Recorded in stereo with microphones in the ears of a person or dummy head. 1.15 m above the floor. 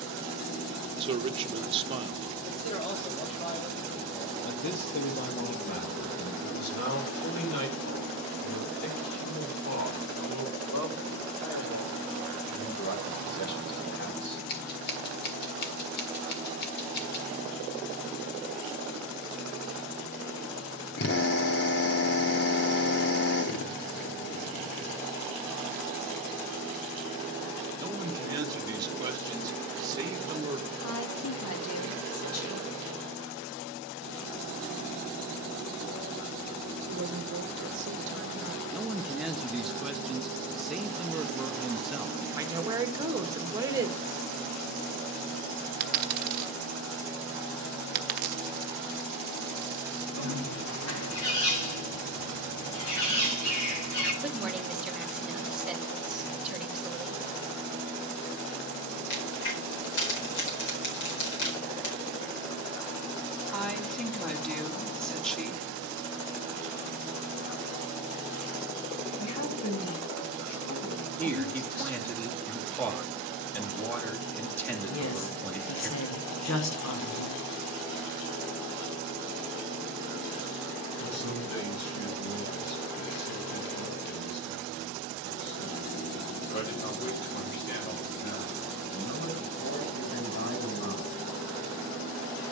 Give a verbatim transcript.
to Richmond Smile. At this semi-final round, it is now fully night and the thick humid fog flows above the parallel and brought the possessions of the house. No one can answer these questions save the murderer. I think I do, Chief. No one can answer these questions save the murderer himself. I know where it goes and what it is. Good morning, Mister Maximilian, said Bruce, turning slowly. I think I do, said she. Here he planted it in a pot and watered and tended the yes, little plant carefully. Just under. Some days she had realized that something other things happened. But I did not wait to understand all of that. The moment before it had been by the road.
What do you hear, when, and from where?
1.0 s a man speaking: 35° right (ahead or behind), 1.0 m
2.5 s a man speaking: 35° left (ahead or behind), 2.5 m
4.5 s a man speaking: 45° left (ahead or behind), 1.4 m
6.4 s a man speaking: 75° left (ahead or behind), 5 m
10.6 s a man speaking: 70° left (ahead or behind), 2 m
12.5 s a man speaking: 55° left (ahead or behind), 4 m
14.5 s scissors: 55° left (ahead or behind), 1.9 m
21.0 s a drill: 60° left (ahead or behind), 1.1 m
27.8 s a man speaking: 25° right (ahead or behind), 1.4 m
30.8 s a woman speaking: 70° left (ahead or behind), 2 m
36.9 s a woman speaking: 60° right (ahead or behind), 0.8 m
38.7 s a man speaking: 5° right (ahead or behind), 0.6 m
42.2 s a woman speaking: 20° right (ahead or behind), 1.4 m
45.8 s a dropped coin: 40° right (ahead or behind), 0.7 m
50.2 s a bird: 80° left, 9 m
54.2 s a woman speaking: 10° right (ahead or behind), 2 m
59.1 s a crack: 65° left (ahead or behind), 4.5 m
63.5 s a woman speaking: centre (ahead or behind), 2 m
69.2 s a woman speaking: 80° left, 4.5 m
71.2 s a man speaking: 10° left (ahead or behind), 2 m
74.9 s a woman speaking: 75° left (ahead or behind), 1.8 m
81.0 s a man speaking: 80° left, 6 m
86.5 s a man speaking: 50° left (ahead or behind), 4.5 m
88.9 s a man speaking: 80° left, 9 m